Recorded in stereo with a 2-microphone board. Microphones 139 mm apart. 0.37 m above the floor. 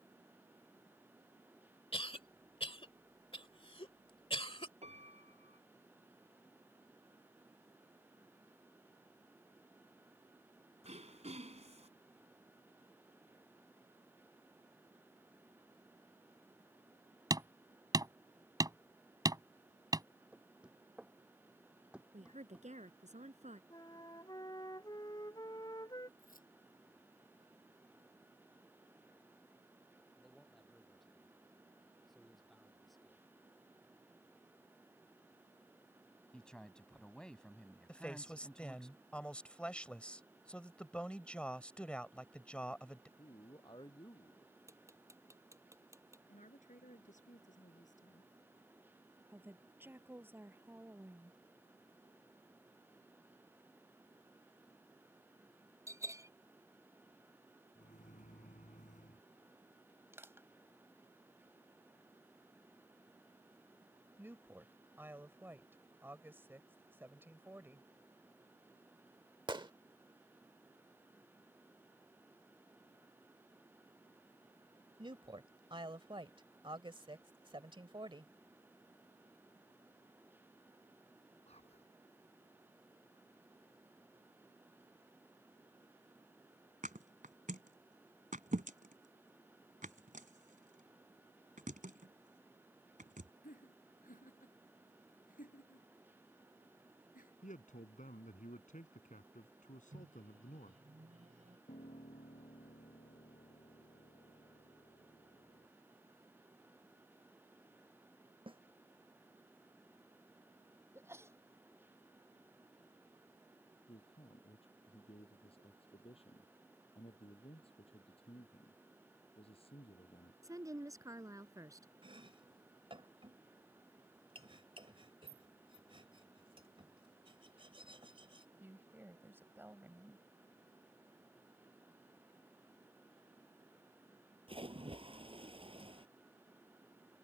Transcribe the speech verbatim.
We heard the garret was on fire. They won't let her return, so he is bound to escape. He tried to put away from him the, the face was thin, almost fleshless, so that the bony jaw stood out like the jaw of a... Who are you? An arbitrator of disputes is no use to me. Oh, the jackals are howling. Newport, Isle of Wight, August sixth, seventeen forty. Newport, Isle of Wight, August sixth, seventeen forty. He had told them that he would take the captive to a sultan of the north. The account which he gave of his expedition and of the events which had detained him was a singular one. Send in Miss Carlyle first. There's a bell ringing.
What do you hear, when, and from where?
1.9 s a cough: 40° left (ahead or behind)
4.8 s a piano: 55° right (ahead or behind)
10.8 s throat clearing: 50° right (ahead or behind)
17.3 s hammering: 25° right (ahead or behind)
20.3 s knocking: 5° right (ahead or behind)
22.1 s a woman speaking: 55° right (ahead or behind)
23.7 s a flute: 30° left (ahead or behind)
26.2 s keys jangling: 80° left
30.2 s a man speaking: centre (ahead or behind)
36.3 s a man speaking: 5° left (ahead or behind)
37.9 s a man speaking: 10° left (ahead or behind)
43.2 s a man speaking: 35° left (ahead or behind)
44.7 s ticking: 20° right (ahead or behind)
46.3 s a woman speaking: 65° left (ahead or behind)
49.3 s a woman speaking: 15° right (ahead or behind)
55.9 s a bell: 20° right (ahead or behind)
57.8 s a microwave: 70° left (ahead or behind)
60.1 s crushing: 20° right (ahead or behind)
64.2 s a woman speaking: 15° right (ahead or behind)
69.5 s a gunshot: 35° right (ahead or behind)
75.0 s a woman speaking: 35° right (ahead or behind)
81.5 s whispering: 50° left (ahead or behind)
86.8 s a thud: 75° right (ahead or behind)
93.4 s laughter: 75° left (ahead or behind)
97.4 s a man speaking: 65° left (ahead or behind)
99.9 s a microwave: 60° right (ahead or behind)
101.7 s a piano: 55° left (ahead or behind)
108.5 s a snare drum: 40° right (ahead or behind)
111.0 s a sneeze: 20° right (ahead or behind)
113.9 s a man speaking: 45° left (ahead or behind)
120.4 s a woman speaking: 25° right (ahead or behind)
122.0 s chopping: 40° right (ahead or behind)
128.6 s a woman speaking: 15° right (ahead or behind)
134.5 s a splash: 40° right (ahead or behind)